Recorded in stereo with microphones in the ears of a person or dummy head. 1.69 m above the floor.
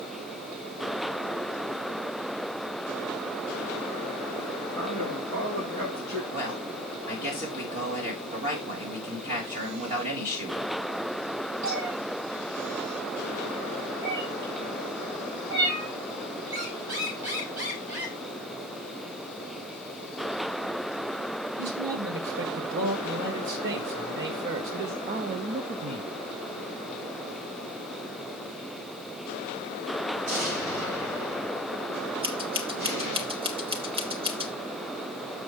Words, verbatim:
Well, I guess if we go at it the right way, we can capture him without any shooting. This Baldwin expects to blow up the United States on May first. Oh, look at me.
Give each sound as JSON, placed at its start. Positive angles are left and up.
{"t": 4.7, "sound": "a man speaking", "side_deg": -65, "distance_m": 5.0}
{"t": 6.3, "sound": "a man speaking", "side_deg": -40, "distance_m": 4.0}
{"t": 11.6, "sound": "a cat meowing", "side_deg": -80, "distance_m": 5.0}
{"t": 16.5, "sound": "a squeak", "side_deg": -75, "distance_m": 6.5}
{"t": 21.6, "sound": "a man speaking", "side_deg": -65, "distance_m": 1.9}
{"t": 24.7, "sound": "a man speaking", "side_deg": -40, "distance_m": 0.8}
{"t": 30.2, "sound": "an explosion", "side_deg": -75, "distance_m": 4.5}
{"t": 32.2, "sound": "scissors", "side_deg": -20, "distance_m": 0.8}